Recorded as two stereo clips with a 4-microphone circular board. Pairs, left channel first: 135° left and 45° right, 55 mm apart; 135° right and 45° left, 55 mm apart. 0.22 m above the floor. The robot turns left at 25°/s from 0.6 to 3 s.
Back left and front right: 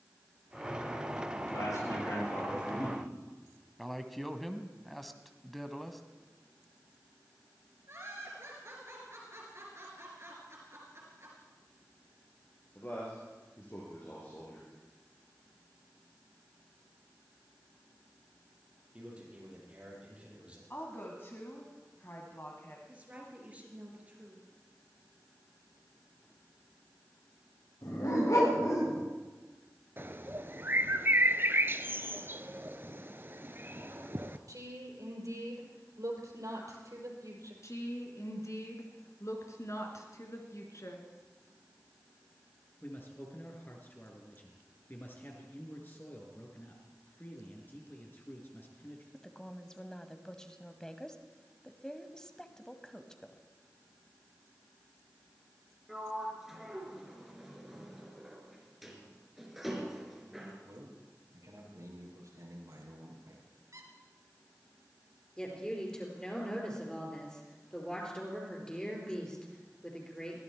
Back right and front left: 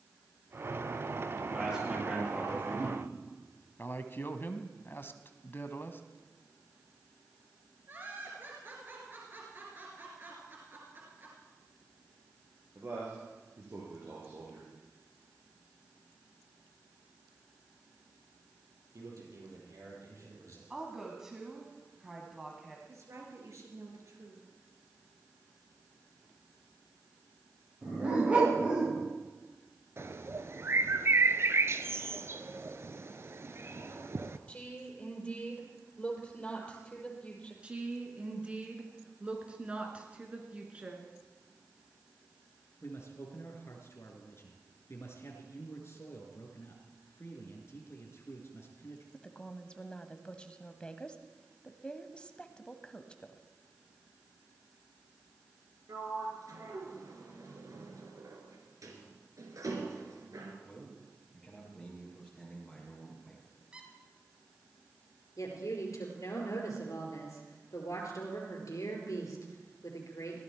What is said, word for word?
I asked my grandfather for him. Shall I kill him? Asked Daedalus. At last, he spoke to the tall soldier. He looked at me with an air of infinite resentment. I'll go too, cried Blockhead. It's right that you should know the truth. She indeed looked not to the future. She indeed looked not to the future. We must open our hearts to our religion. We must have the inward soil broken up. Freely and deeply its roots must penetrate. But the Gormans were neither butchers nor beggars, but very respectable coachbuilders. Yet Beauty took no notice of all this, but watched over her dear beast with a great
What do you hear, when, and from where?
1.5 s a man speaking: 130° left, 6.5 m; by 3.1 s 90° left, 6.5 m
3.8 s a man speaking: 140° right, 1.1 m
7.9 s laughter: 5° right, 3.5 m
12.8 s a man speaking: 85° left, 4 m
18.9 s a man speaking: 25° left, 6.5 m
20.7 s a woman speaking: 120° left, 1.9 m
22.9 s a woman speaking: 20° left, 4 m
27.8 s a dog barking: 110° left, 9.5 m
30.0 s a bird: 5° left, 0.9 m
34.5 s a woman speaking: 65° right, 5 m
37.6 s a woman speaking: 110° left, 3 m
42.8 s a man speaking: 175° right, 3.5 m
49.1 s a woman speaking: 165° right, 1.1 m
55.9 s a sliding door: 40° left, 2.5 m
60.6 s a man speaking: 45° right, 4.5 m
63.7 s a squeak: 25° right, 2.5 m
65.4 s a woman speaking: 150° right, 4.5 m